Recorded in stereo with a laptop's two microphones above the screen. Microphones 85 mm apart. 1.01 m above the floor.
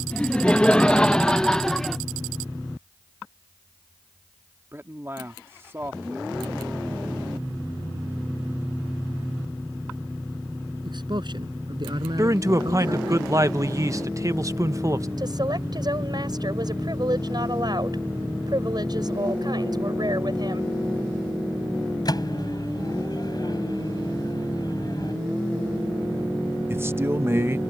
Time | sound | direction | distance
0.1 | laughter | 10° left (ahead or behind) | ?
4.7 | a man speaking | 30° right (ahead or behind) | ?
10.8 | a man speaking | 55° right (ahead or behind) | ?
12.2 | a man speaking | 35° right (ahead or behind) | ?
15.2 | a woman speaking | 50° right (ahead or behind) | ?
22.1 | a microwave | 45° left (ahead or behind) | ?
26.7 | a man speaking | 25° right (ahead or behind) | ?